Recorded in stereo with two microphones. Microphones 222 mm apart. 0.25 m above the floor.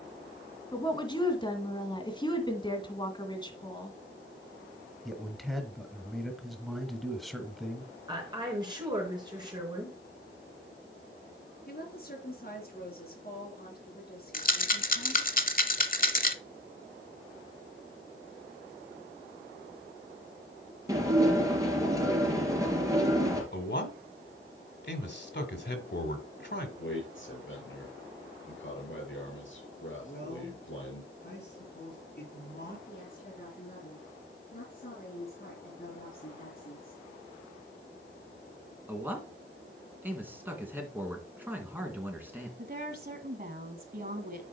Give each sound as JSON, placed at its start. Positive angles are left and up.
{"t": 0.7, "sound": "a woman speaking", "side_deg": 20, "distance_m": 2.0}
{"t": 5.0, "sound": "a man speaking", "side_deg": 0, "distance_m": 1.2}
{"t": 8.1, "sound": "a woman speaking", "side_deg": -20, "distance_m": 4.0}
{"t": 11.7, "sound": "a woman speaking", "side_deg": 45, "distance_m": 3.5}
{"t": 14.3, "sound": "a rattle", "side_deg": 40, "distance_m": 0.9}
{"t": 20.9, "sound": "dishes clattering", "side_deg": -15, "distance_m": 3.0}
{"t": 23.5, "sound": "a man speaking", "side_deg": 50, "distance_m": 1.5}
{"t": 26.8, "sound": "a man speaking", "side_deg": 60, "distance_m": 5.0}
{"t": 30.0, "sound": "a man speaking", "side_deg": 50, "distance_m": 7.0}
{"t": 32.9, "sound": "a woman speaking", "side_deg": 40, "distance_m": 4.0}
{"t": 38.9, "sound": "a man speaking", "side_deg": -10, "distance_m": 2.5}
{"t": 42.6, "sound": "a woman speaking", "side_deg": -45, "distance_m": 1.6}